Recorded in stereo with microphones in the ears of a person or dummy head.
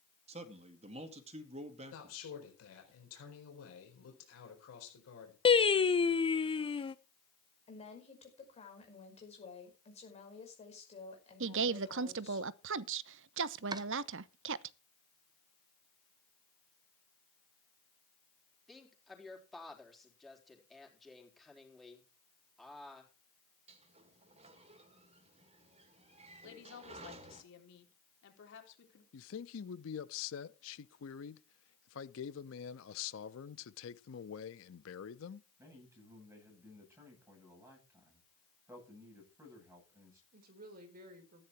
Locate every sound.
0.3 s a man speaking: 45° right (ahead or behind), 2 m
1.9 s a man speaking: 75° left (ahead or behind), 4 m
5.5 s singing: 35° left (ahead or behind), 0.8 m
7.7 s a woman speaking: 40° left (ahead or behind), 5.5 m
11.4 s a woman speaking: 80° right, 0.9 m
13.7 s chopping: 30° right (ahead or behind), 0.9 m
18.7 s a woman speaking: 5° right (ahead or behind), 4 m
23.7 s a sliding door: 45° right (ahead or behind), 2 m
26.4 s a woman speaking: 60° left (ahead or behind), 3.5 m
29.1 s a man speaking: 60° left (ahead or behind), 1.0 m
35.6 s a man speaking: 5° right (ahead or behind), 10 m
40.3 s a woman speaking: 40° right (ahead or behind), 4.5 m